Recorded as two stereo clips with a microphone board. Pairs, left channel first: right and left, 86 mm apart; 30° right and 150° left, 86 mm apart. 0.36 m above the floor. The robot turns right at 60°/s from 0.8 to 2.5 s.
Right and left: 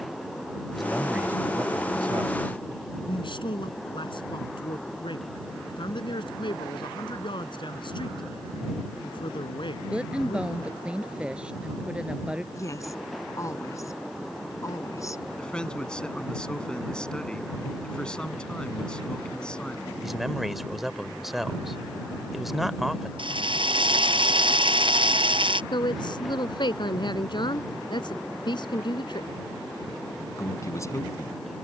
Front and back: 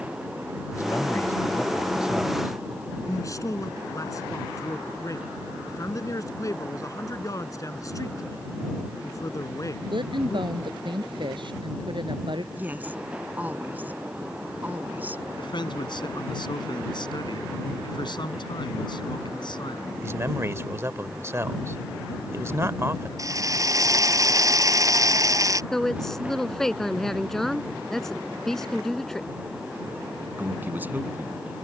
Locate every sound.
0.7 s a man speaking: straight ahead; by 2.5 s 100° left
3.0 s a man speaking: 75° right
9.9 s a woman speaking: 165° left
12.5 s a woman speaking: 140° right
15.4 s a man speaking: 10° right
20.0 s a man speaking: 175° left
23.2 s a drill: 100° left
25.7 s a woman speaking: 115° right
30.4 s a man speaking: 140° right